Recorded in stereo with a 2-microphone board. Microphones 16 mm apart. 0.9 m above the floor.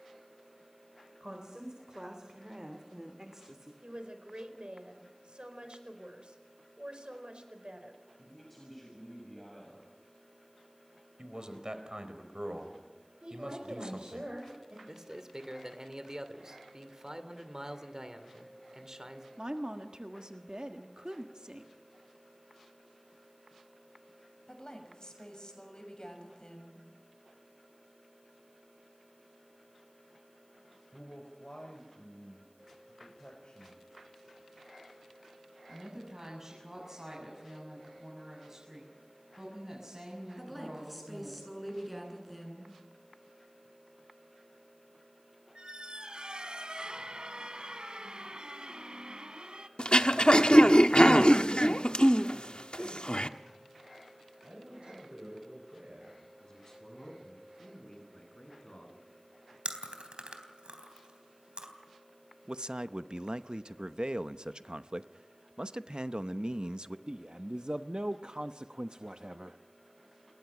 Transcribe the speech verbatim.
Constance clasped her hands in an ecstasy. He was a great man, so much the worse, or so much the better. Perhaps we should leave the island. He wasn't that kind of a girl. He, he must do something. Sure. Vista is bigger than any of the others, being five hundred miles in diameter, and shines... My monitor was in bed and couldn't see. At length, the space slowly began to thin. Who will fly to protection? Another time, she caught sight of him at the corner of the street, hoping that same young girl... At length, the space slowly began to thin. What side would be likely to prevail in such a conflict must depend on the means which... The end is of no consequence whatever.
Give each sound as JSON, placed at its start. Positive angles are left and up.
{"t": 1.2, "sound": "a woman speaking", "side_deg": -45, "distance_m": 4.0}
{"t": 3.8, "sound": "a woman speaking", "side_deg": -75, "distance_m": 4.5}
{"t": 8.2, "sound": "a man speaking", "side_deg": 0, "distance_m": 7.0}
{"t": 11.2, "sound": "a man speaking", "side_deg": -45, "distance_m": 4.0}
{"t": 13.2, "sound": "a woman speaking", "side_deg": -65, "distance_m": 5.0}
{"t": 14.9, "sound": "a man speaking", "side_deg": -40, "distance_m": 2.5}
{"t": 19.4, "sound": "a woman speaking", "side_deg": -55, "distance_m": 1.5}
{"t": 24.5, "sound": "a woman speaking", "side_deg": 50, "distance_m": 6.5}
{"t": 30.9, "sound": "a man speaking", "side_deg": 65, "distance_m": 5.0}
{"t": 35.7, "sound": "a woman speaking", "side_deg": -25, "distance_m": 7.0}
{"t": 40.4, "sound": "a woman speaking", "side_deg": -5, "distance_m": 8.5}
{"t": 45.5, "sound": "a squeak", "side_deg": -60, "distance_m": 1.6}
{"t": 49.8, "sound": "throat clearing", "side_deg": 80, "distance_m": 1.1}
{"t": 54.4, "sound": "a man speaking", "side_deg": -80, "distance_m": 5.5}
{"t": 56.4, "sound": "a man speaking", "side_deg": 30, "distance_m": 9.0}
{"t": 59.6, "sound": "chewing", "side_deg": -80, "distance_m": 3.5}
{"t": 62.5, "sound": "a man speaking", "side_deg": -60, "distance_m": 0.8}
{"t": 67.1, "sound": "a man speaking", "side_deg": -65, "distance_m": 0.8}